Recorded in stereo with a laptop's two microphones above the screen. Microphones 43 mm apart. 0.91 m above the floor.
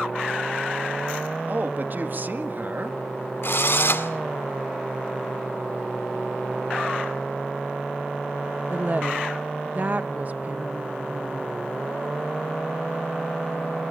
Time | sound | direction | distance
1.5 | a man speaking | 45° right (ahead or behind) | 1.8 m
3.4 | a drill | 60° left (ahead or behind) | 2 m
8.7 | a woman speaking | 40° right (ahead or behind) | 0.5 m